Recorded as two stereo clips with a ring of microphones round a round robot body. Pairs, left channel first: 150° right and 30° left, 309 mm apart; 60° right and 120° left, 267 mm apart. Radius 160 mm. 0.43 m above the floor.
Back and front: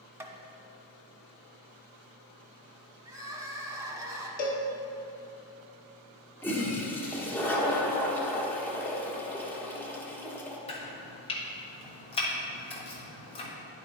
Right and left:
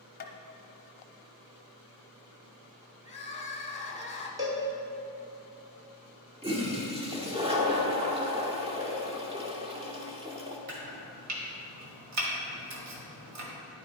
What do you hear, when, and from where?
0.2 s tapping: 45° right, 0.7 m
3.0 s crying: 40° right, 1.1 m
4.4 s a cowbell: 175° right, 1.2 m
6.4 s a toilet flushing: 135° left, 1.0 m
10.7 s chopping: 140° left, 1.4 m